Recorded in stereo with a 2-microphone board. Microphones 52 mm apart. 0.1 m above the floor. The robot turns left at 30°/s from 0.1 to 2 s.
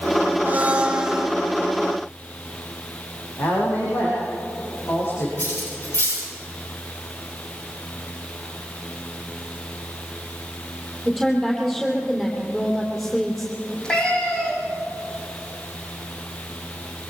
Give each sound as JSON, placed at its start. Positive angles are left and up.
{"t": 0.4, "sound": "a blender", "side_deg": -30, "distance_m": 1.7}
{"t": 3.4, "sound": "a woman speaking", "side_deg": 50, "distance_m": 6.0}
{"t": 5.4, "sound": "cutlery clinking", "side_deg": 45, "distance_m": 9.0}
{"t": 11.1, "sound": "a woman speaking", "side_deg": 5, "distance_m": 3.0}
{"t": 13.8, "sound": "a cat meowing", "side_deg": 15, "distance_m": 8.0}